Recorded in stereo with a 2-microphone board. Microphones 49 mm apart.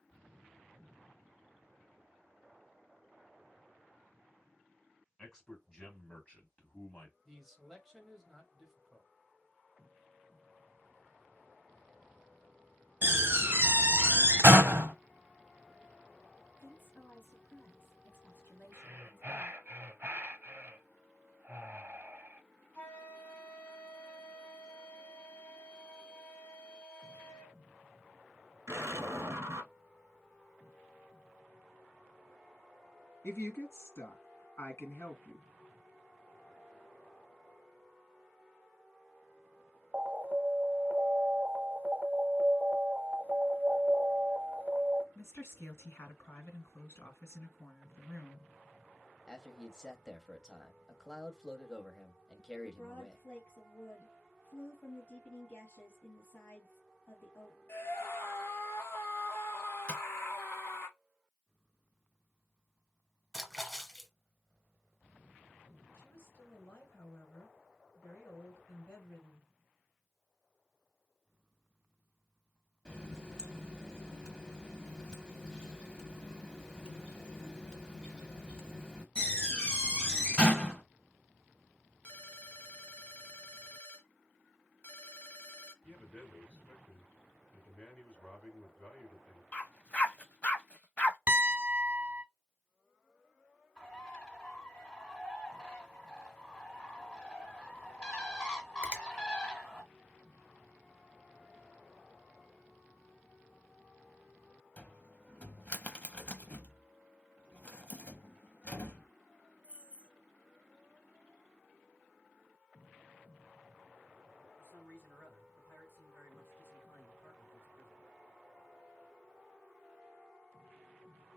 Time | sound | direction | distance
5.2 | a man speaking | 15° left (ahead or behind) | 2.5 m
7.2 | a man speaking | centre (ahead or behind) | 1.0 m
13.0 | a door slam | 45° right (ahead or behind) | 0.8 m
16.6 | a woman speaking | 40° left (ahead or behind) | 1.9 m
18.7 | breathing | 40° right (ahead or behind) | 0.5 m
22.7 | a flute | 30° left (ahead or behind) | 2.5 m
28.7 | an explosion | 70° right (ahead or behind) | 1.0 m
33.2 | a woman speaking | 65° left (ahead or behind) | 2 m
39.9 | an alarm | 25° right (ahead or behind) | 0.8 m
45.1 | a woman speaking | 55° left (ahead or behind) | 2.5 m
49.3 | a man speaking | 10° left (ahead or behind) | 0.9 m
52.6 | a woman speaking | 30° left (ahead or behind) | 1.8 m
57.7 | a scream | 50° left (ahead or behind) | 1.3 m
59.9 | tapping | 20° left (ahead or behind) | 1.3 m
63.3 | a splash | centre (ahead or behind) | 1.0 m
65.9 | a woman speaking | 50° left (ahead or behind) | 2.5 m
72.8 | a running tap | 20° left (ahead or behind) | 1.0 m
79.2 | a door slam | 25° left (ahead or behind) | 2 m
82.0 | a ringtone | 45° left (ahead or behind) | 0.9 m
85.8 | a man speaking | 30° left (ahead or behind) | 2.0 m
89.5 | a dog barking | 35° left (ahead or behind) | 0.5 m
91.3 | a piano | 30° right (ahead or behind) | 0.6 m
93.8 | a bird | 20° left (ahead or behind) | 1.4 m
98.8 | a finger snap | 25° right (ahead or behind) | 1.1 m
104.8 | a cupboard door | 35° left (ahead or behind) | 0.7 m
109.6 | keys jangling | 30° right (ahead or behind) | 0.7 m
114.6 | a man speaking | 50° left (ahead or behind) | 2.5 m